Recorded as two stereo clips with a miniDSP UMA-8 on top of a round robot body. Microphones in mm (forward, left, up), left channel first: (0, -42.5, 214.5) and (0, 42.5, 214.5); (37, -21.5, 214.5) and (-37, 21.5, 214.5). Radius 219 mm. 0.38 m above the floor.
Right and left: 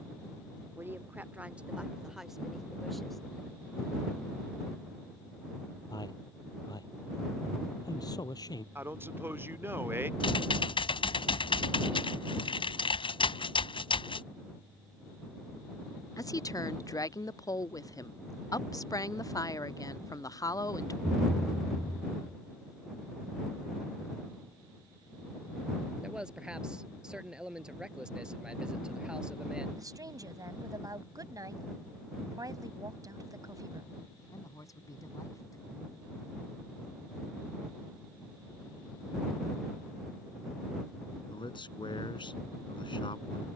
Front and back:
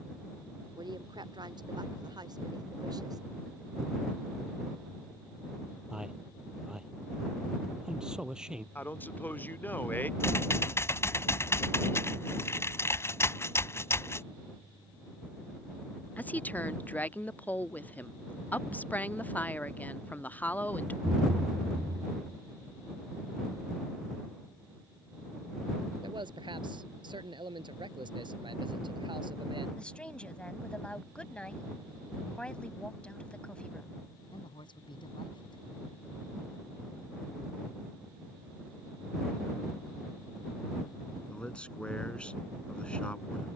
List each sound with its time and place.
0.8 s a woman speaking: 145° left; by 3.3 s 175° right
5.9 s a man speaking: 130° right
8.8 s a man speaking: 30° left
10.2 s typing on a keyboard: 90° right
16.2 s a woman speaking: 90° right
21.0 s a thud: 165° left
26.0 s a man speaking: 170° left
29.8 s a woman speaking: 45° left
34.3 s a woman speaking: 45° right
41.3 s a man speaking: 110° right